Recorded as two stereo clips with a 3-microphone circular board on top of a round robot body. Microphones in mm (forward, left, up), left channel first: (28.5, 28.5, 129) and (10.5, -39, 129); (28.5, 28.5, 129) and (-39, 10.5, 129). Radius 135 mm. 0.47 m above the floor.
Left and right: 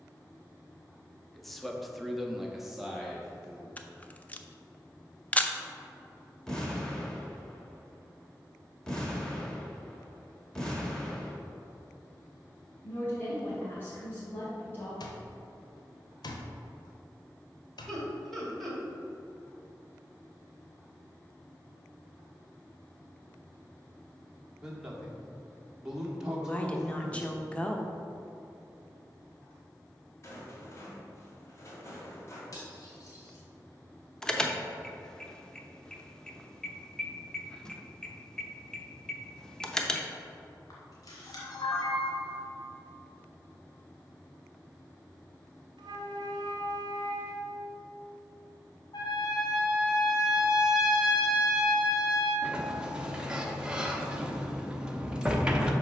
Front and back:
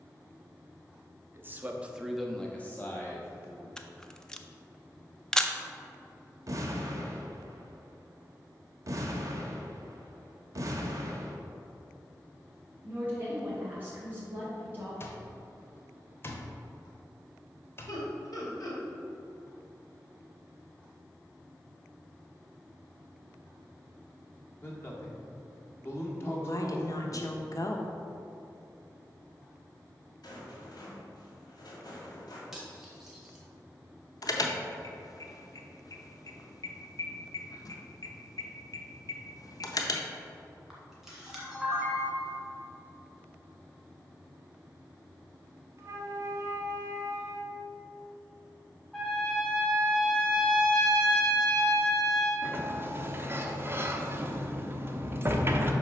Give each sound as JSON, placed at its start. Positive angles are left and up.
{"t": 1.3, "sound": "a man speaking", "azimuth_deg": 160, "distance_m": 1.2}
{"t": 3.8, "sound": "a camera shutter", "azimuth_deg": 75, "distance_m": 0.7}
{"t": 6.5, "sound": "an explosion", "azimuth_deg": 155, "distance_m": 1.2}
{"t": 12.8, "sound": "a woman speaking", "azimuth_deg": 135, "distance_m": 2.5}
{"t": 15.0, "sound": "an alarm clock", "azimuth_deg": 70, "distance_m": 0.9}
{"t": 17.9, "sound": "laughter", "azimuth_deg": -10, "distance_m": 2.5}
{"t": 24.6, "sound": "a man speaking", "azimuth_deg": -30, "distance_m": 1.6}
{"t": 26.3, "sound": "a woman speaking", "azimuth_deg": 5, "distance_m": 1.1}
{"t": 30.2, "sound": "a rattle", "azimuth_deg": 25, "distance_m": 2.0}
{"t": 32.5, "sound": "cutlery clinking", "azimuth_deg": 110, "distance_m": 1.8}
{"t": 34.2, "sound": "an alarm", "azimuth_deg": -5, "distance_m": 0.8}
{"t": 40.7, "sound": "a camera shutter", "azimuth_deg": 110, "distance_m": 1.8}
{"t": 45.8, "sound": "a flute", "azimuth_deg": -115, "distance_m": 0.8}
{"t": 48.9, "sound": "a trumpet", "azimuth_deg": 105, "distance_m": 2.5}
{"t": 52.4, "sound": "a sliding door", "azimuth_deg": -170, "distance_m": 1.0}